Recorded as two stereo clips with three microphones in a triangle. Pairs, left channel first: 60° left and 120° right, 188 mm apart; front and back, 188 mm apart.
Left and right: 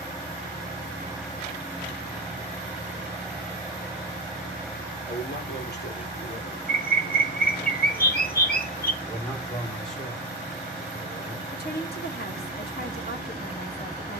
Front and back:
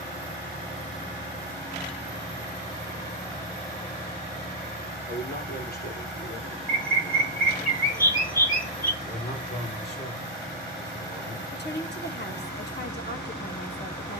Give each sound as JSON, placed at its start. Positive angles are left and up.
{"t": 5.1, "sound": "a man speaking", "azimuth_deg": 30, "distance_m": 5.5}
{"t": 6.7, "sound": "a bird", "azimuth_deg": 35, "distance_m": 2.5}
{"t": 9.0, "sound": "a man speaking", "azimuth_deg": -25, "distance_m": 3.5}
{"t": 11.5, "sound": "a woman speaking", "azimuth_deg": 25, "distance_m": 2.5}